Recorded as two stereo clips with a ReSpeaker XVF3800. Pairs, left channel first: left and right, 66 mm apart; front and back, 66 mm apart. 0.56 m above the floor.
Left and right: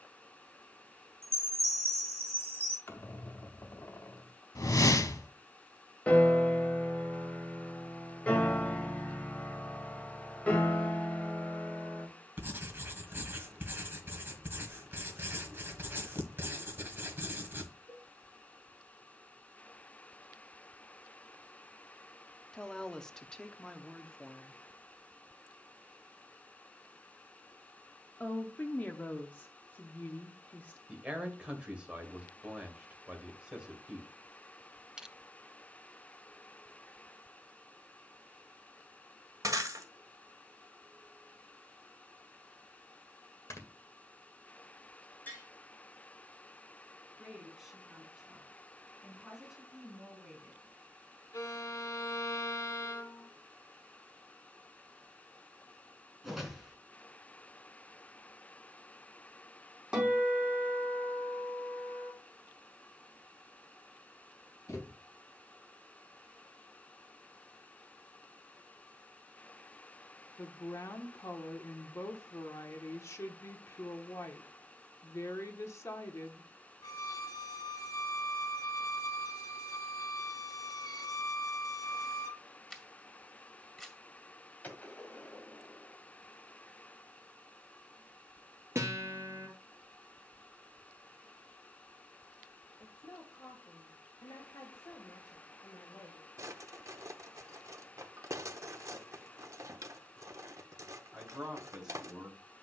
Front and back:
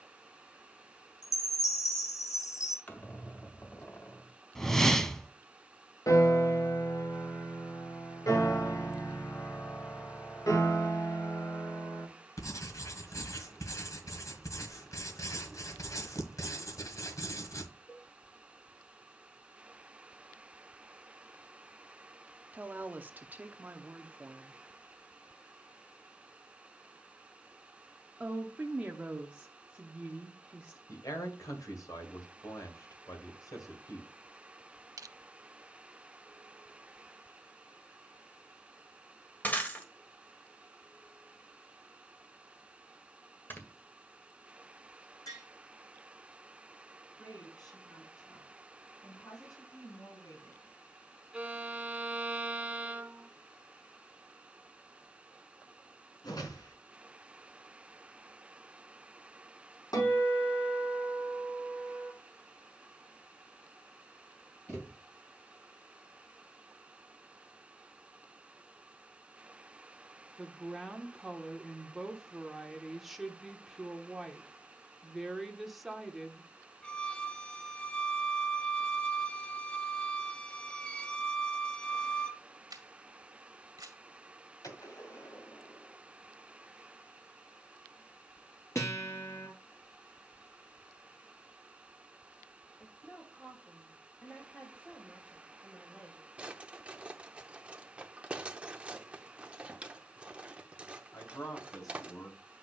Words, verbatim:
Tell Alice to take my word for it. Oh, bring me a rose, said Beauty hastily. The arid countryside was blanched by the excessive heat. Rage she might try, and positively more waited. The ground color in both varieties should be pure white, very decided. It smelled coffee, and I've had so much of it for my lady. I dropped, as it were,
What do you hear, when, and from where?
1.2 s a chime: 35° right, 1.9 m
2.9 s a squeak: 55° left, 0.8 m
4.5 s a whoosh: 85° left, 0.8 m
6.1 s a piano: 25° left, 1.5 m
12.4 s writing: 35° right, 1.6 m
17.9 s a cowbell: 45° left, 5 m
22.5 s a woman speaking: 155° left, 0.8 m
28.2 s a woman speaking: 125° left, 0.9 m
30.9 s a man speaking: 20° right, 2 m
35.0 s crushing: 165° right, 0.7 m
39.4 s breaking glass: 65° right, 1.4 m
43.5 s snoring: 55° left, 1.8 m
45.3 s tapping: 30° left, 5 m
47.2 s a woman speaking: 5° right, 4.5 m
51.3 s a violin: 110° left, 0.8 m
56.2 s a whoosh: straight ahead, 3.5 m
59.9 s a guitar: 15° right, 4 m
64.7 s a thud: 50° left, 5 m
70.4 s a woman speaking: 95° left, 1.2 m
76.8 s a violin: 75° left, 0.9 m
82.7 s a camera shutter: 175° left, 1.8 m
84.6 s a gunshot: 30° left, 1.6 m
88.8 s a guitar: 45° right, 3 m
92.8 s a woman speaking: 65° left, 2.5 m
96.4 s a drawer: 110° right, 0.7 m
101.1 s a man speaking: 10° right, 3 m